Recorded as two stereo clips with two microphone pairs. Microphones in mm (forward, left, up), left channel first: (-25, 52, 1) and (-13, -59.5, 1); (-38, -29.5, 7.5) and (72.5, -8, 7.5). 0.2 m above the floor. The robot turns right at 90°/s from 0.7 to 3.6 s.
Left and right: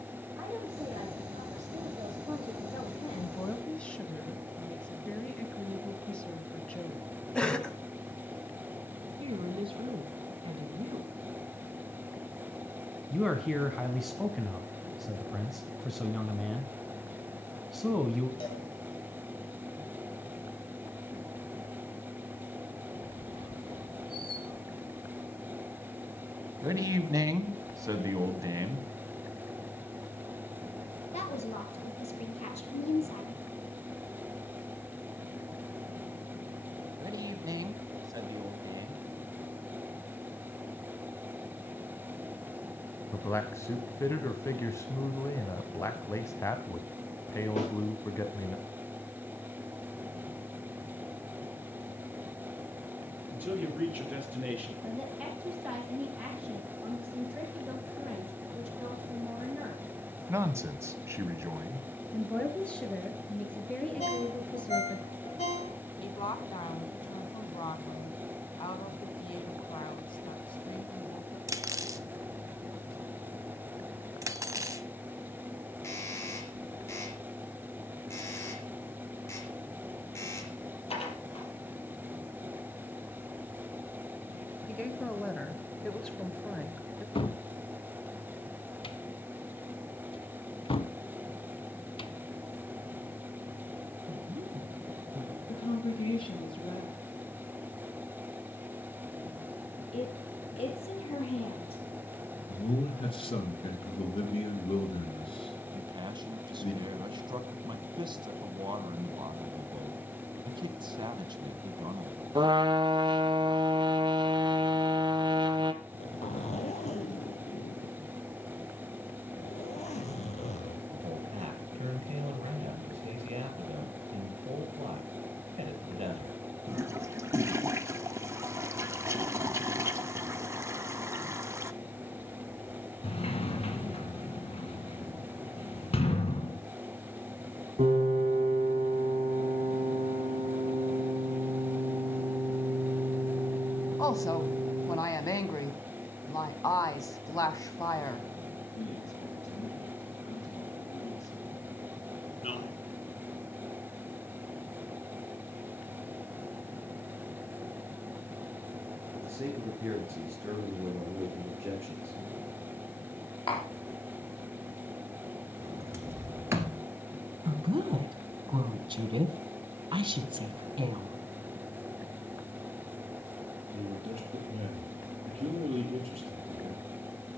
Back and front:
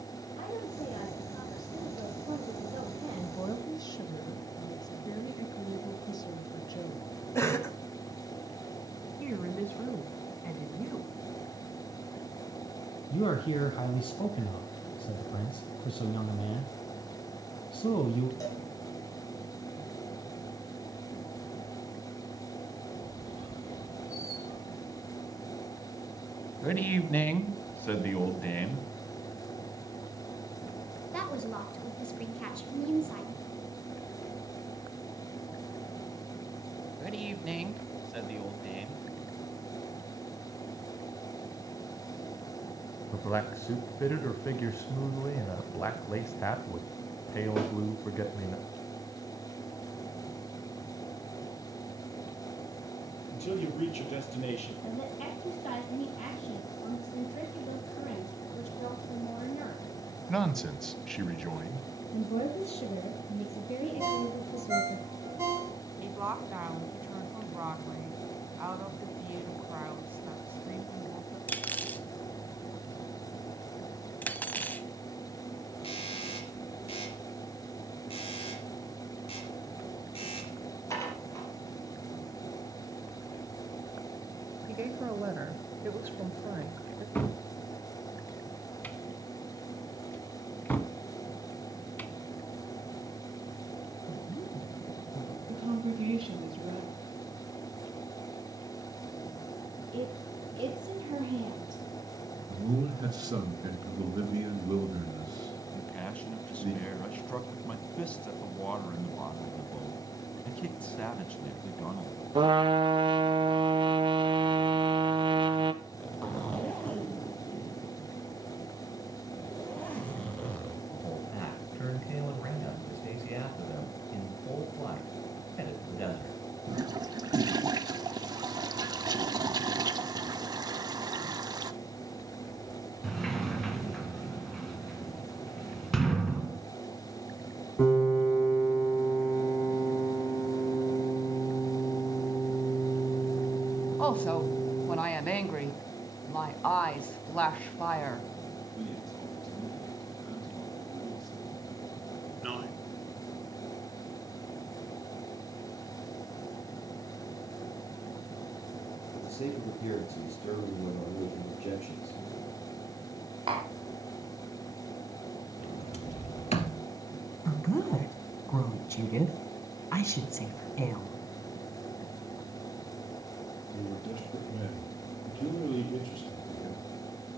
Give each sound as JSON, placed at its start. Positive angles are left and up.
{"t": 0.3, "sound": "a woman speaking", "azimuth_deg": -155, "distance_m": 8.0}
{"t": 3.1, "sound": "a woman speaking", "azimuth_deg": 130, "distance_m": 1.4}
{"t": 7.3, "sound": "a cough", "azimuth_deg": 165, "distance_m": 1.7}
{"t": 9.2, "sound": "a woman speaking", "azimuth_deg": -100, "distance_m": 2.0}
{"t": 13.1, "sound": "a man speaking", "azimuth_deg": -170, "distance_m": 1.5}
{"t": 18.4, "sound": "a cowbell", "azimuth_deg": 135, "distance_m": 3.5}
{"t": 22.9, "sound": "a squeak", "azimuth_deg": 50, "distance_m": 3.0}
{"t": 26.6, "sound": "a man speaking", "azimuth_deg": -110, "distance_m": 1.6}
{"t": 31.1, "sound": "a woman speaking", "azimuth_deg": 110, "distance_m": 3.5}
{"t": 37.0, "sound": "a man speaking", "azimuth_deg": -70, "distance_m": 1.2}
{"t": 43.1, "sound": "a man speaking", "azimuth_deg": 145, "distance_m": 1.2}
{"t": 47.6, "sound": "a snare drum", "azimuth_deg": 105, "distance_m": 9.0}
{"t": 53.3, "sound": "a man speaking", "azimuth_deg": -160, "distance_m": 5.0}
{"t": 54.8, "sound": "a woman speaking", "azimuth_deg": -165, "distance_m": 7.5}
{"t": 60.3, "sound": "a man speaking", "azimuth_deg": -85, "distance_m": 1.3}
{"t": 62.1, "sound": "a woman speaking", "azimuth_deg": 175, "distance_m": 3.5}
{"t": 64.0, "sound": "a ringtone", "azimuth_deg": 75, "distance_m": 2.5}
{"t": 66.0, "sound": "a woman speaking", "azimuth_deg": 80, "distance_m": 2.0}
{"t": 71.5, "sound": "cutlery clinking", "azimuth_deg": -105, "distance_m": 0.8}
{"t": 75.8, "sound": "a doorbell", "azimuth_deg": 160, "distance_m": 4.5}
{"t": 80.9, "sound": "dishes clattering", "azimuth_deg": 130, "distance_m": 4.0}
{"t": 84.7, "sound": "a woman speaking", "azimuth_deg": 20, "distance_m": 1.3}
{"t": 87.2, "sound": "a cupboard door", "azimuth_deg": 120, "distance_m": 1.1}
{"t": 94.1, "sound": "a woman speaking", "azimuth_deg": -125, "distance_m": 2.5}
{"t": 95.5, "sound": "a woman speaking", "azimuth_deg": 55, "distance_m": 3.5}
{"t": 99.9, "sound": "a woman speaking", "azimuth_deg": 65, "distance_m": 4.5}
{"t": 102.5, "sound": "a man speaking", "azimuth_deg": 65, "distance_m": 3.5}
{"t": 105.7, "sound": "a man speaking", "azimuth_deg": -95, "distance_m": 1.6}
{"t": 112.3, "sound": "a trumpet", "azimuth_deg": -35, "distance_m": 1.0}
{"t": 115.8, "sound": "a zipper", "azimuth_deg": 115, "distance_m": 1.5}
{"t": 120.9, "sound": "a man speaking", "azimuth_deg": -105, "distance_m": 5.0}
{"t": 126.7, "sound": "a toilet flushing", "azimuth_deg": -25, "distance_m": 0.6}
{"t": 133.0, "sound": "a sliding door", "azimuth_deg": 105, "distance_m": 1.9}
{"t": 137.8, "sound": "a piano", "azimuth_deg": -90, "distance_m": 3.5}
{"t": 144.0, "sound": "a woman speaking", "azimuth_deg": 125, "distance_m": 1.5}
{"t": 148.7, "sound": "a man speaking", "azimuth_deg": 105, "distance_m": 8.5}
{"t": 152.4, "sound": "a man speaking", "azimuth_deg": 100, "distance_m": 3.0}
{"t": 159.1, "sound": "a man speaking", "azimuth_deg": -150, "distance_m": 3.5}
{"t": 163.5, "sound": "tapping", "azimuth_deg": 55, "distance_m": 4.0}
{"t": 165.6, "sound": "a sliding door", "azimuth_deg": -150, "distance_m": 2.0}
{"t": 167.4, "sound": "a woman speaking", "azimuth_deg": -110, "distance_m": 1.7}
{"t": 173.7, "sound": "a man speaking", "azimuth_deg": -120, "distance_m": 4.5}